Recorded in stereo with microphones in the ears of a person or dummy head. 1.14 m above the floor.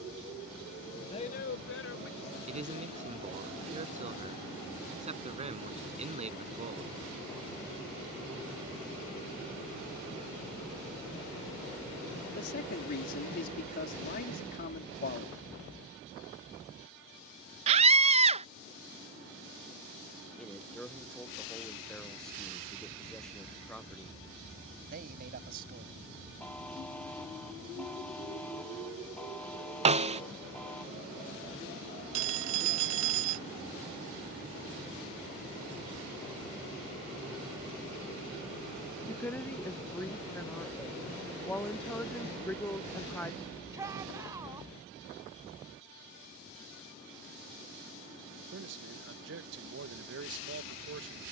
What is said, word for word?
It is a mixing bowl of pure silver, except the rim, which is inlaid with gold. The second reason is because light is a common quality. In it, Durham told the hole and barrel scheme to get possession of the property. They made up a story. Stupidity is brief and heartless, while intelligence wriggles and hides. Furnacemen object to more than a very small proportion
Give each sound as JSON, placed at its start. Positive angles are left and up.
{"t": 1.1, "sound": "a woman speaking", "side_deg": 30}
{"t": 2.5, "sound": "a man speaking", "side_deg": -40}
{"t": 12.3, "sound": "a man speaking", "side_deg": 60}
{"t": 17.7, "sound": "a scream", "side_deg": -30}
{"t": 20.4, "sound": "a man speaking", "side_deg": 0}
{"t": 24.9, "sound": "a man speaking", "side_deg": -50}
{"t": 26.4, "sound": "a buzzer", "side_deg": 15}
{"t": 29.9, "sound": "a snare drum", "side_deg": -40}
{"t": 32.1, "sound": "a phone ringing", "side_deg": -70}
{"t": 39.1, "sound": "a woman speaking", "side_deg": 15}
{"t": 43.7, "sound": "a shout", "side_deg": -15}
{"t": 48.5, "sound": "a man speaking", "side_deg": -60}